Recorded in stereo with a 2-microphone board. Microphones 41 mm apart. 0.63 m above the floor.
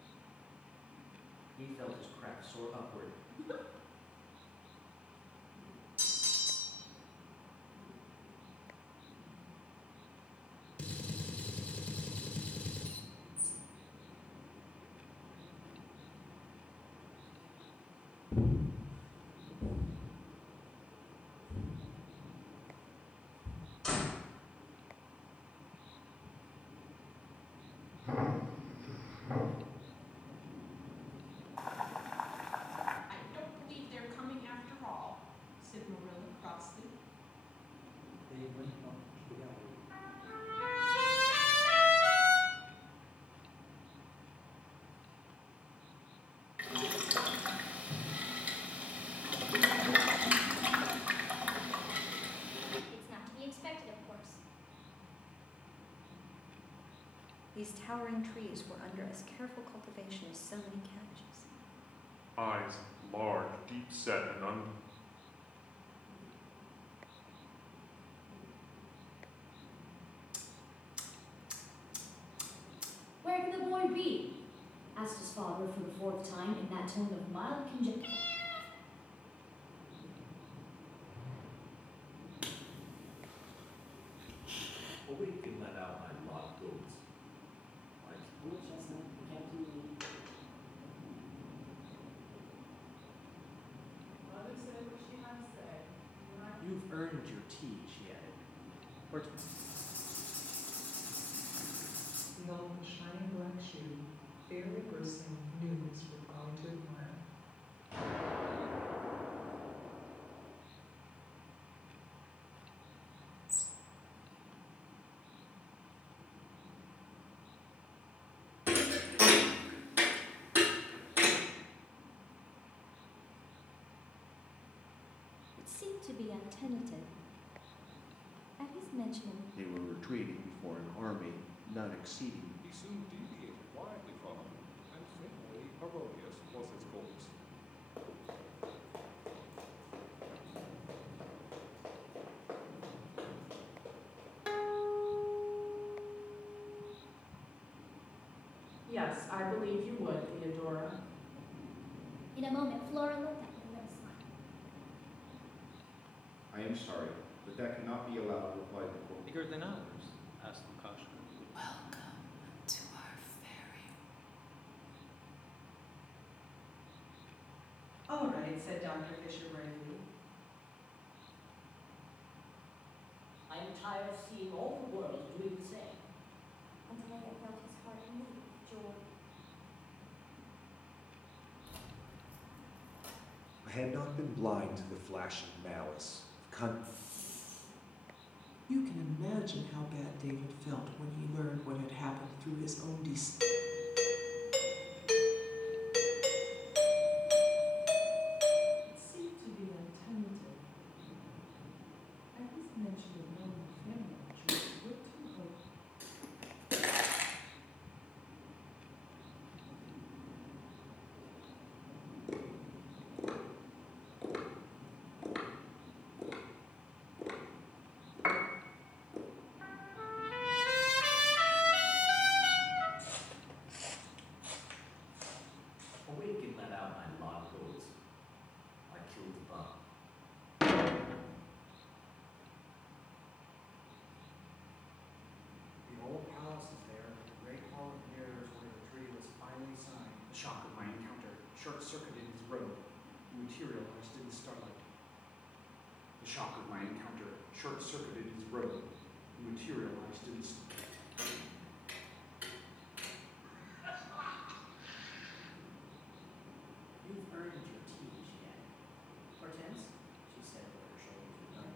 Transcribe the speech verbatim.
He felt his craft soar upward. These towering trees were under as careful cultivation as so many cabbages. Eyes large, deep set, and un... Where can the boy be? Asked his father for the fourth time in that tone of mild conjecture. Awake and let out my lot goats. Chestnut, Captain Lee. Mother said what she had to say. You've earned your tea, she added. Or Behold the shining black shoe, fairly bristling news we're going to admire. Seemed to be untenanted. At his mention, they were retreating before an army not exceeding. He soon deviated quietly from him, and faintly erroneous was his course. Yes, I believe you would, Theodora. In a moment, Flora looked at me with a smile. I am sorry, but that cannot be allowed, replied the court. Bigger than ours, asked Lukashka. Welcome to our fairy. All right, said Doctor Fisher bravely. I'm tired of seeing all the world doing the same. Until I felt his heart move with joy. I had not been blind to the flashing malice. Con you can imagine how bad David felt when he learned what had happened through his own deceit. It seemed to be untenanted. At this mention of Norman family, George looked to hope. Short-circuited his robe, materialized in the starlight. The shock of my encounter short-circuited his robe, materialized in the starlight. You've earned your tea, she added. Hortense, she said over her shoulder to the night.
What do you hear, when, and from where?
1.6 s a man speaking: 20° right (ahead or behind), 1.3 m
3.3 s a giggle: 30° right (ahead or behind), 1.1 m
6.0 s a bell: 45° right (ahead or behind), 1.0 m
10.8 s a gunshot: 35° left (ahead or behind), 0.6 m
13.4 s a bird: 15° right (ahead or behind), 1.4 m
18.3 s breathing: 60° left (ahead or behind), 1.1 m
23.8 s a door slam: 10° left (ahead or behind), 1.5 m
28.0 s a crack: 80° right, 3 m
31.6 s boiling: 5° left (ahead or behind), 0.6 m
33.1 s a woman speaking: 5° left (ahead or behind), 1.8 m
38.3 s a man speaking: 40° right (ahead or behind), 1.2 m
39.9 s a trumpet: 85° right, 3 m
46.6 s boiling: 40° right (ahead or behind), 0.6 m
52.9 s a woman speaking: 20° right (ahead or behind), 2.5 m
57.5 s a woman speaking: 15° left (ahead or behind), 0.7 m
62.4 s a man speaking: 35° right (ahead or behind), 0.9 m
70.3 s ticking: 30° right (ahead or behind), 0.9 m
73.2 s a woman speaking: 45° right (ahead or behind), 2.5 m
78.0 s a cat meowing: 45° left (ahead or behind), 0.5 m
80.9 s a whoosh: 70° right (ahead or behind), 2.5 m
82.4 s writing: 30° right (ahead or behind), 0.9 m
85.1 s a man speaking: 50° right (ahead or behind), 1.8 m
88.4 s a man speaking: 45° right (ahead or behind), 3 m
90.0 s a dropped coin: 15° right (ahead or behind), 2.5 m
94.2 s a woman speaking: 65° right (ahead or behind), 2.5 m
96.6 s a man speaking: 25° right (ahead or behind), 0.6 m
99.4 s writing: 40° left (ahead or behind), 1.7 m
102.4 s a woman speaking: 50° right (ahead or behind), 2.5 m
107.9 s an explosion: 70° right (ahead or behind), 3.5 m
113.5 s a bird: centre (ahead or behind), 0.6 m
118.7 s a thud: 55° right (ahead or behind), 1.6 m
125.6 s a woman speaking: 15° right (ahead or behind), 0.8 m
129.6 s a man speaking: centre (ahead or behind), 0.5 m
132.6 s a man speaking: centre (ahead or behind), 0.7 m
138.0 s running footsteps: 50° right (ahead or behind), 1.9 m; by 144.3 s 60° right (ahead or behind), 5 m
144.5 s a guitar: 30° right (ahead or behind), 0.8 m
148.9 s a woman speaking: 25° right (ahead or behind), 1.9 m
152.4 s a woman speaking: 5° right (ahead or behind), 0.6 m
156.5 s a man speaking: 30° right (ahead or behind), 1.0 m
159.3 s a man speaking: 30° right (ahead or behind), 0.5 m
161.6 s whispering: 15° left (ahead or behind), 0.7 m
168.1 s a woman speaking: 70° right (ahead or behind), 3.5 m
173.5 s a man speaking: 65° right (ahead or behind), 2.5 m
176.9 s a woman speaking: 55° right (ahead or behind), 1.7 m
181.6 s keys jangling: 45° right (ahead or behind), 0.8 m
183.7 s a man speaking: 5° right (ahead or behind), 0.8 m
186.8 s a rattle: 50° right (ahead or behind), 2.5 m
188.7 s a woman speaking: centre (ahead or behind), 1.1 m
193.4 s a doorbell: 5° left (ahead or behind), 0.9 m
198.8 s a woman speaking: 55° left (ahead or behind), 1.5 m
204.5 s writing: 40° right (ahead or behind), 2 m
206.0 s a pop: 60° right (ahead or behind), 0.8 m
212.3 s tapping: centre (ahead or behind), 1.3 m
218.2 s a piano: 45° right (ahead or behind), 0.8 m
219.6 s a trumpet: 25° right (ahead or behind), 0.9 m
223.0 s footsteps: 55° left (ahead or behind), 1.0 m; by 226.0 s 65° right (ahead or behind), 2 m
226.1 s a man speaking: 20° right (ahead or behind), 1.9 m
230.6 s dishes clattering: 5° left (ahead or behind), 0.5 m
235.9 s a man speaking: 45° right (ahead or behind), 1.7 m
240.3 s a man speaking: 15° right (ahead or behind), 1.6 m
246.2 s a man speaking: 35° right (ahead or behind), 1.2 m
250.7 s a thud: 50° right (ahead or behind), 1.4 m
253.4 s a cough: 30° right (ahead or behind), 1.3 m
257.0 s a man speaking: 50° right (ahead or behind), 1.8 m